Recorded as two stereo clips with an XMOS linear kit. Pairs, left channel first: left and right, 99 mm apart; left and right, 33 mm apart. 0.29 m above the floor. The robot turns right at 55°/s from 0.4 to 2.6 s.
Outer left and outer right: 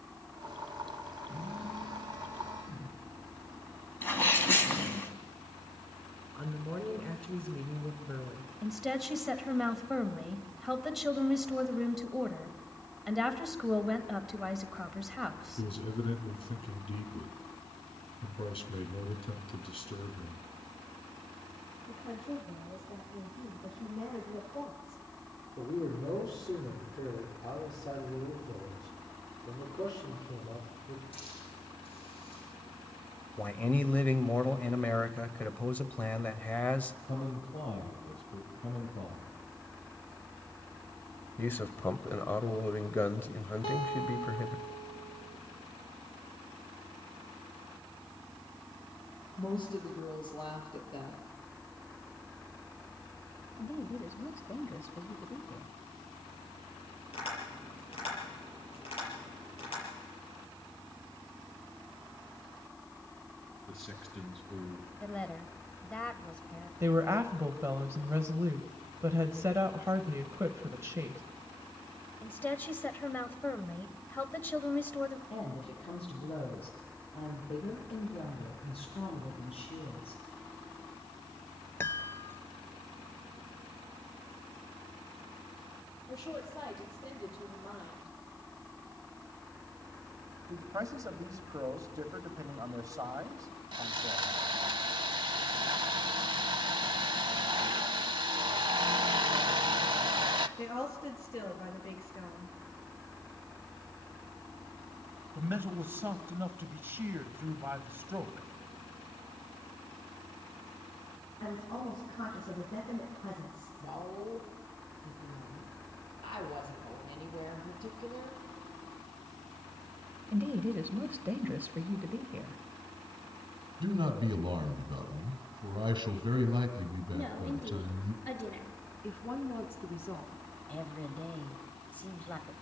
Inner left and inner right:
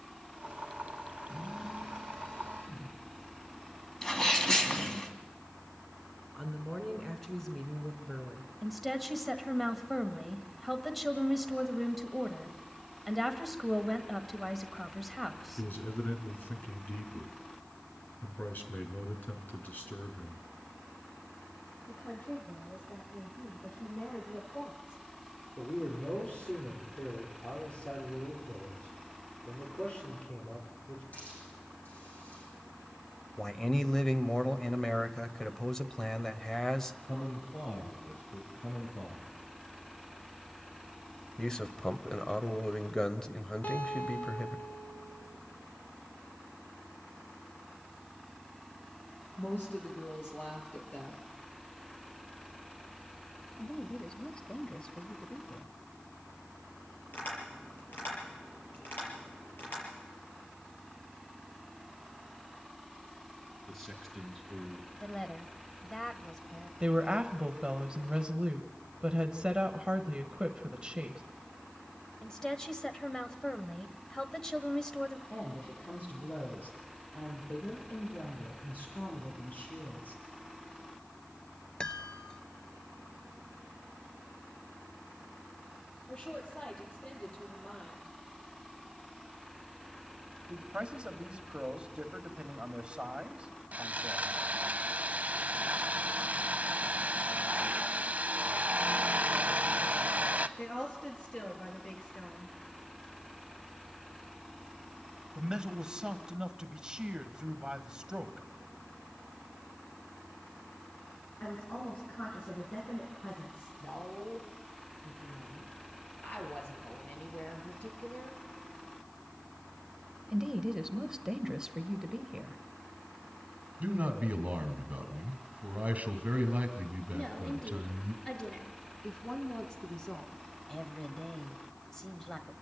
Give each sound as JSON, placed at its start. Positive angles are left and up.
{"t": 1.3, "sound": "a phone buzzing", "azimuth_deg": -20, "distance_m": 10.0}
{"t": 4.0, "sound": "a sneeze", "side_deg": 20, "distance_m": 3.0}
{"t": 6.4, "sound": "a woman speaking", "side_deg": 15, "distance_m": 3.0}
{"t": 8.6, "sound": "a woman speaking", "side_deg": -5, "distance_m": 1.5}
{"t": 15.6, "sound": "a man speaking", "side_deg": 70, "distance_m": 3.0}
{"t": 21.9, "sound": "a woman speaking", "side_deg": 75, "distance_m": 6.5}
{"t": 25.6, "sound": "a man speaking", "side_deg": 50, "distance_m": 7.0}
{"t": 31.1, "sound": "a hiss", "side_deg": 65, "distance_m": 9.0}
{"t": 33.4, "sound": "a man speaking", "side_deg": 15, "distance_m": 1.0}
{"t": 37.0, "sound": "a man speaking", "side_deg": 75, "distance_m": 6.0}
{"t": 41.4, "sound": "a man speaking", "side_deg": 20, "distance_m": 0.9}
{"t": 43.6, "sound": "a guitar", "side_deg": 55, "distance_m": 0.7}
{"t": 49.4, "sound": "a woman speaking", "side_deg": 55, "distance_m": 7.0}
{"t": 53.6, "sound": "a woman speaking", "side_deg": 30, "distance_m": 1.0}
{"t": 57.1, "sound": "tapping", "side_deg": 75, "distance_m": 7.0}
{"t": 63.6, "sound": "a man speaking", "side_deg": 25, "distance_m": 3.0}
{"t": 65.0, "sound": "a woman speaking", "side_deg": 10, "distance_m": 1.2}
{"t": 66.8, "sound": "a woman speaking", "side_deg": -30, "distance_m": 1.0}
{"t": 72.2, "sound": "a woman speaking", "side_deg": 20, "distance_m": 1.2}
{"t": 75.3, "sound": "a woman speaking", "side_deg": 75, "distance_m": 6.5}
{"t": 81.8, "sound": "a chime", "side_deg": 25, "distance_m": 0.6}
{"t": 86.1, "sound": "a woman speaking", "side_deg": 40, "distance_m": 7.0}
{"t": 90.5, "sound": "a man speaking", "side_deg": -35, "distance_m": 1.3}
{"t": 93.7, "sound": "sawing", "side_deg": -55, "distance_m": 0.6}
{"t": 100.6, "sound": "a woman speaking", "side_deg": 35, "distance_m": 4.5}
{"t": 105.3, "sound": "a man speaking", "side_deg": -25, "distance_m": 1.3}
{"t": 111.4, "sound": "a woman speaking", "side_deg": 55, "distance_m": 4.5}
{"t": 113.8, "sound": "a woman speaking", "side_deg": 55, "distance_m": 5.0}
{"t": 120.3, "sound": "a woman speaking", "side_deg": -20, "distance_m": 0.9}
{"t": 123.8, "sound": "a man speaking", "side_deg": -55, "distance_m": 1.7}
{"t": 127.1, "sound": "a woman speaking", "side_deg": 35, "distance_m": 4.5}
{"t": 129.0, "sound": "a woman speaking", "side_deg": 25, "distance_m": 2.5}
{"t": 130.7, "sound": "a woman speaking", "side_deg": 15, "distance_m": 1.6}